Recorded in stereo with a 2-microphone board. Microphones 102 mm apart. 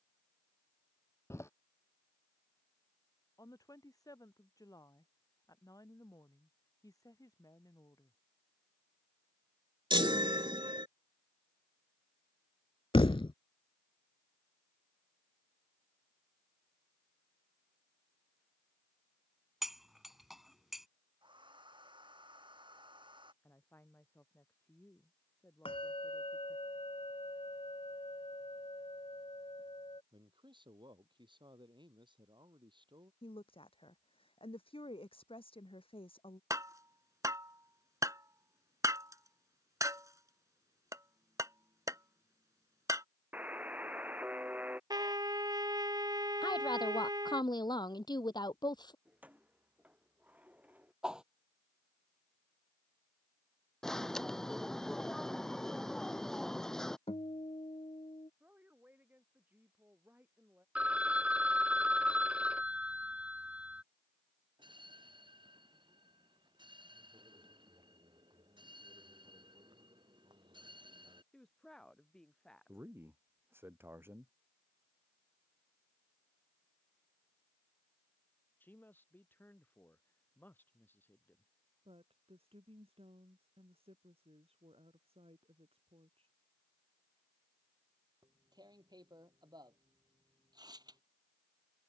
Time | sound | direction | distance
1.3 | a door slam | 30° left (ahead or behind) | ?
3.4 | a woman speaking | 40° left (ahead or behind) | ?
9.9 | a chime | 55° right (ahead or behind) | ?
12.9 | a thud | 65° left (ahead or behind) | ?
19.6 | cutlery clinking | centre (ahead or behind) | ?
21.2 | a hair dryer | 55° right (ahead or behind) | ?
23.4 | a woman speaking | 25° left (ahead or behind) | ?
25.6 | a bell | 70° left (ahead or behind) | ?
30.1 | a man speaking | 55° right (ahead or behind) | ?
33.2 | a woman speaking | 70° left (ahead or behind) | ?
36.5 | tapping | 35° right (ahead or behind) | ?
43.3 | a buzzer | 15° right (ahead or behind) | ?
44.9 | a trumpet | 45° right (ahead or behind) | ?
46.4 | a woman speaking | 50° left (ahead or behind) | ?
49.0 | keys jangling | 15° right (ahead or behind) | ?
51.0 | a whoosh | 5° right (ahead or behind) | ?
53.8 | an alarm | 5° left (ahead or behind) | ?
57.1 | a guitar | 80° left | ?
58.4 | a woman speaking | 15° right (ahead or behind) | ?
60.8 | a phone ringing | 15° right (ahead or behind) | ?
64.6 | a bell | 55° right (ahead or behind) | ?
71.3 | a woman speaking | 5° left (ahead or behind) | ?
72.7 | a man speaking | 25° right (ahead or behind) | ?
78.6 | a man speaking | 20° left (ahead or behind) | ?
81.8 | a woman speaking | 85° right | ?
88.2 | tearing paper | 45° right (ahead or behind) | ?